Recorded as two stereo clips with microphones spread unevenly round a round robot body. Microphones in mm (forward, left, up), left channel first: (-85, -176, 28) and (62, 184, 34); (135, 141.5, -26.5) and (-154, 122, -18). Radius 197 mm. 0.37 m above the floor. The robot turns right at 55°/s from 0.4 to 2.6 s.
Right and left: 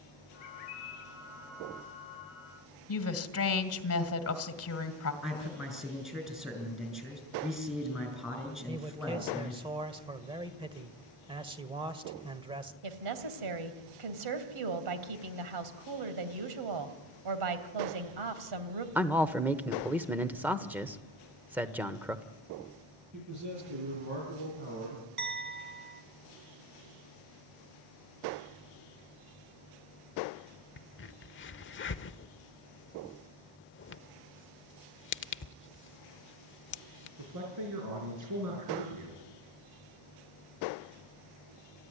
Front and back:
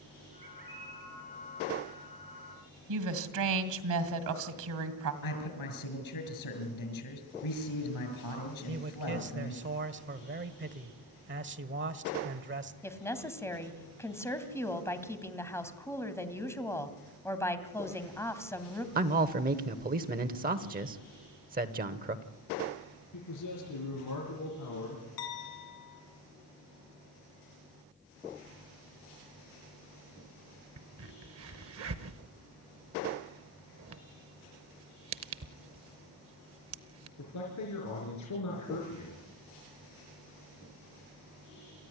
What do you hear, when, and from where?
0.4 s a bird: 100° right, 5 m; by 1.1 s 60° right, 5 m
2.9 s a woman speaking: 160° right, 2 m
5.2 s a man speaking: 20° right, 5.5 m
8.7 s a man speaking: 145° left, 1.6 m
12.8 s a woman speaking: 85° left, 2.5 m
18.9 s a man speaking: 150° left, 1.1 m
23.1 s a man speaking: 20° left, 8.5 m
25.2 s a clink: 5° left, 2.5 m
30.8 s a crack: 160° right, 0.8 m
37.2 s a man speaking: 25° left, 5 m